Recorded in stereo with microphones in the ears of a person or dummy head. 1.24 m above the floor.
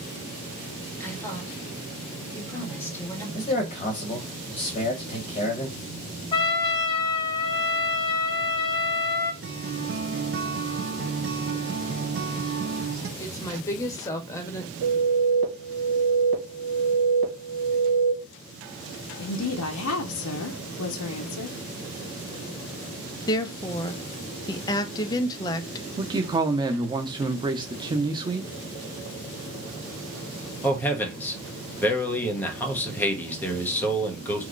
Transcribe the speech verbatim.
I thought you promised you were not. Is there a constable to spare to take care of him? It's my biggest self-evident. Indeed, I have, sir, was her answer. Therefore, the active intellect. What do you call a man who wants to embrace the chimney sweep? Oh heavens! Verily, in the house of Hades there is soul and ghost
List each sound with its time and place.
1.0 s a woman speaking: 15° left (ahead or behind), 1.9 m
3.4 s a man speaking: 30° left (ahead or behind), 0.8 m
6.3 s a trumpet: 25° left (ahead or behind), 0.6 m
9.4 s a guitar: 60° right (ahead or behind), 0.7 m
13.2 s a woman speaking: 15° left (ahead or behind), 0.8 m
14.8 s an alarm: 65° right (ahead or behind), 1.6 m
19.2 s a woman speaking: 80° left, 0.7 m
23.3 s a woman speaking: 20° left (ahead or behind), 0.6 m
26.0 s a man speaking: 20° right (ahead or behind), 0.8 m
30.6 s a man speaking: 10° left (ahead or behind), 1.3 m